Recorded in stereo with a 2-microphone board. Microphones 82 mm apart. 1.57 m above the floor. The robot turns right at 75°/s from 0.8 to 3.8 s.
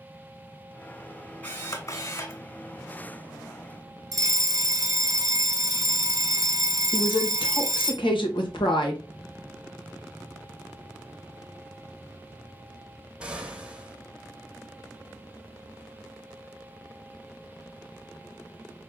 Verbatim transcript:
He was intoxicated with pride.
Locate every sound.
1.4 s a camera shutter: 35° left, 1.5 m; by 2.4 s 105° left, 1.5 m
4.1 s a fire alarm: 45° right (ahead or behind), 0.8 m
6.9 s a woman speaking: 85° left, 1.5 m
13.2 s an explosion: 10° right (ahead or behind), 0.9 m